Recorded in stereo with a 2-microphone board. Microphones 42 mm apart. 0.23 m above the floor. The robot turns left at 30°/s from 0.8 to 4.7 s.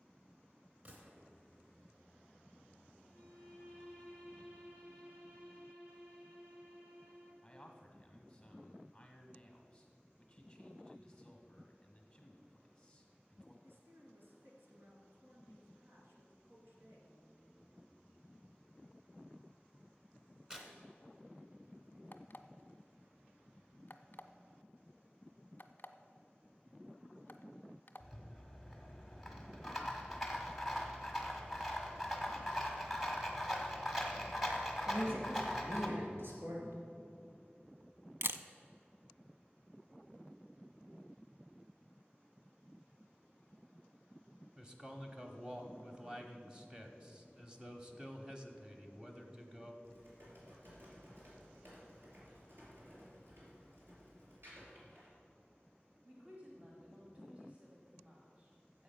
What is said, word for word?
I offered him some iron nails, which he changed into silver in the chimney place. Before the steering was fixed around the cornfield patch with the coach day. Raskolnikov walked with lagging steps, as though still hesitating whether to go. We quitted London on the twenty-seventh of March,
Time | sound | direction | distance
0.8 | a gunshot | 25° right (ahead or behind) | 3 m
3.1 | a violin | 25° left | 4 m
7.4 | a man speaking | 20° left (ahead or behind) | 1.7 m
13.6 | a woman speaking | 60° right (ahead or behind) | 3 m
20.5 | tearing paper | 20° right (ahead or behind) | 1.6 m
22.1 | an alarm clock | 50° left (ahead or behind) | 0.6 m
28.0 | a rattle | 5° right (ahead or behind) | 1.7 m
34.9 | a woman speaking | 65° right (ahead or behind) | 3 m
38.2 | a camera shutter | 65° right (ahead or behind) | 0.5 m
44.6 | a man speaking | 20° right (ahead or behind) | 1.1 m
49.8 | typing on a keyboard | 65° right (ahead or behind) | 4 m
56.0 | a woman speaking | 35° right (ahead or behind) | 1.7 m